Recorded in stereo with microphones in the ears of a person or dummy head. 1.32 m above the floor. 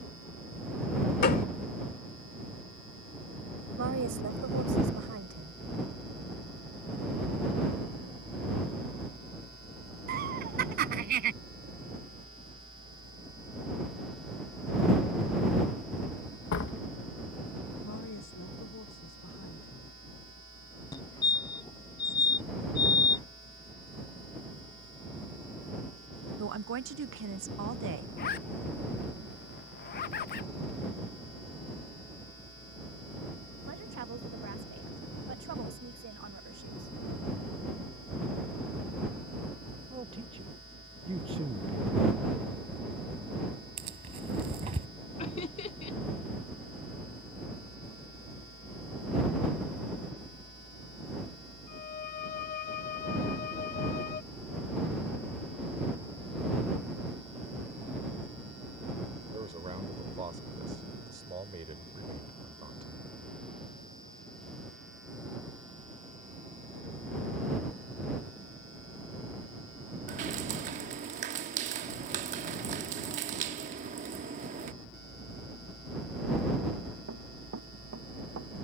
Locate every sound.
1.2 s a gunshot: 45° left (ahead or behind)
3.8 s a woman speaking: 70° right (ahead or behind)
10.1 s laughter: 50° right (ahead or behind)
16.5 s a door slam: 65° left (ahead or behind)
17.8 s a woman speaking: 65° left (ahead or behind)
20.9 s a fire alarm: 20° left (ahead or behind)
26.4 s a woman speaking: 65° right (ahead or behind)
28.2 s a zipper: 45° left (ahead or behind)
33.7 s a woman speaking: 65° right (ahead or behind)
39.9 s a man speaking: 25° right (ahead or behind)
43.8 s tearing paper: 30° right (ahead or behind)
45.2 s laughter: 30° left (ahead or behind)
51.7 s a violin: 40° left (ahead or behind)
59.3 s a man speaking: 25° right (ahead or behind)
70.1 s dripping: 40° right (ahead or behind)
77.1 s running footsteps: 65° right (ahead or behind); by 78.5 s 70° right (ahead or behind)